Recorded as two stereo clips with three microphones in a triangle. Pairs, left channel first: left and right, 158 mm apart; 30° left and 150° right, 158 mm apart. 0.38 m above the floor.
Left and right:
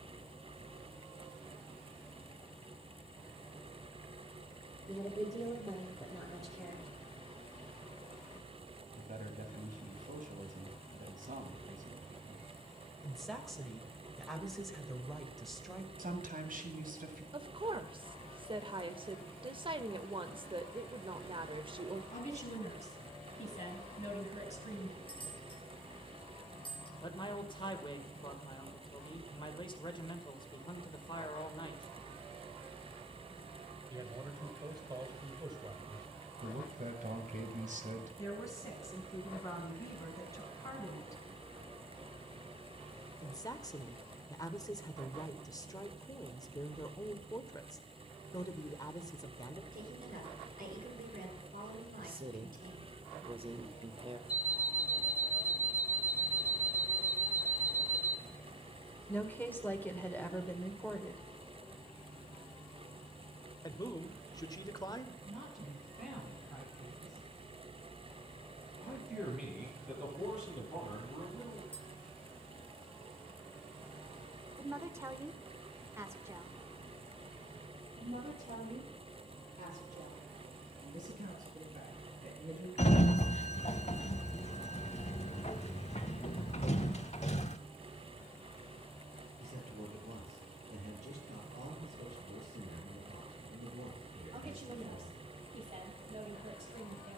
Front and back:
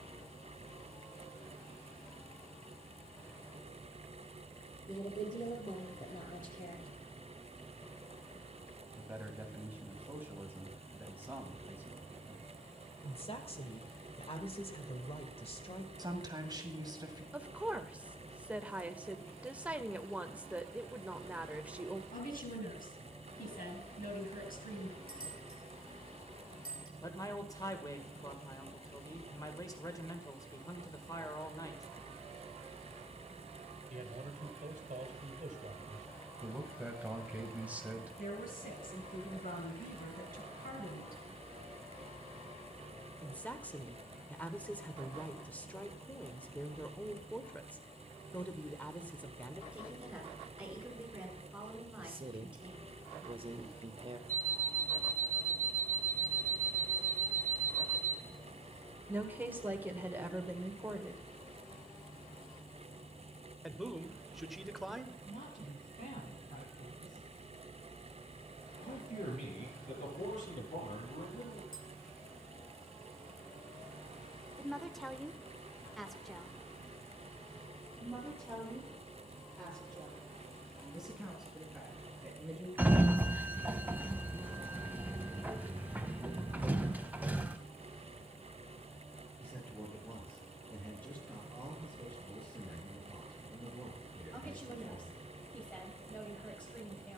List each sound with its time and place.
4.9 s a woman speaking: straight ahead, 8 m
9.0 s a man speaking: 75° right, 2.5 m
13.0 s a woman speaking: straight ahead, 1.8 m
16.0 s a woman speaking: 90° right, 2.5 m
17.3 s a woman speaking: 75° right, 1.0 m
22.1 s a woman speaking: 45° left, 5.5 m
25.1 s a bell: 35° left, 4 m
27.0 s a man speaking: 75° left, 1.7 m
33.9 s a man speaking: 150° right, 1.9 m
36.4 s a man speaking: 70° right, 2 m
38.2 s a woman speaking: 20° left, 4 m
43.2 s a woman speaking: 95° left, 1.2 m
49.7 s a woman speaking: 70° right, 4.5 m
52.0 s a man speaking: 120° right, 1.6 m
54.3 s an alarm clock: 10° right, 4.5 m
59.1 s a woman speaking: 150° left, 1.5 m
63.6 s a man speaking: 125° left, 1.0 m
65.2 s a woman speaking: 5° right, 10 m
68.8 s a man speaking: 5° right, 7.5 m
71.7 s tapping: 10° left, 3.5 m
74.6 s a woman speaking: 55° right, 0.8 m
78.0 s a woman speaking: 55° right, 9 m
80.8 s a man speaking: 65° right, 4 m
82.8 s a sliding door: 135° left, 0.9 m
89.4 s a man speaking: 50° right, 8 m
94.3 s a woman speaking: 50° right, 2.5 m